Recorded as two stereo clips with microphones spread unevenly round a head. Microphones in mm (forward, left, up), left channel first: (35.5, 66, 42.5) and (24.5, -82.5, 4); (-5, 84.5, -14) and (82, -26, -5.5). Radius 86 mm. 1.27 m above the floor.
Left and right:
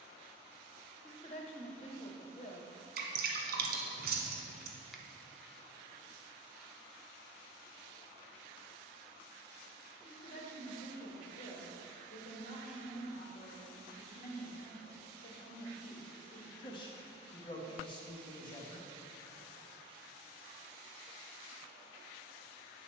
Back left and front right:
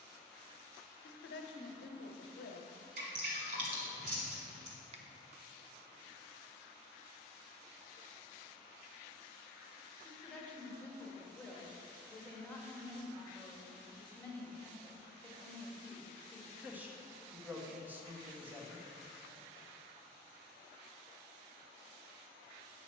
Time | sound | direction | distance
1.0 | a woman speaking | 140° left | 1.1 m
3.0 | dripping | 100° right | 1.3 m
4.9 | a finger snap | 5° right | 0.9 m
10.0 | a woman speaking | 50° left | 1.7 m
16.6 | a man speaking | 25° left | 1.4 m